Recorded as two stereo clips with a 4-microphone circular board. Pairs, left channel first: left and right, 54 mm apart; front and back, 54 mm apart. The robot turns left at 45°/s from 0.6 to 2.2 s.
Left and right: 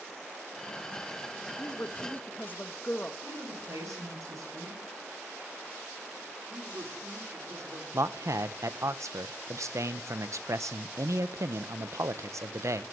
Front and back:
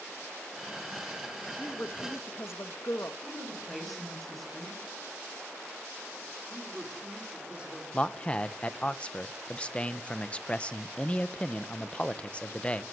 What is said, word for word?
He refused because of a girl. Locke had, at Oxford, abstained from expressing any opinion on the politics of the day.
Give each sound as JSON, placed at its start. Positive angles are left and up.
{"t": 1.6, "sound": "a woman speaking", "azimuth_deg": 60, "distance_m": 1.9}
{"t": 3.2, "sound": "a woman speaking", "azimuth_deg": -90, "distance_m": 9.5}
{"t": 6.5, "sound": "a woman speaking", "azimuth_deg": -110, "distance_m": 4.5}
{"t": 7.9, "sound": "a man speaking", "azimuth_deg": -70, "distance_m": 1.1}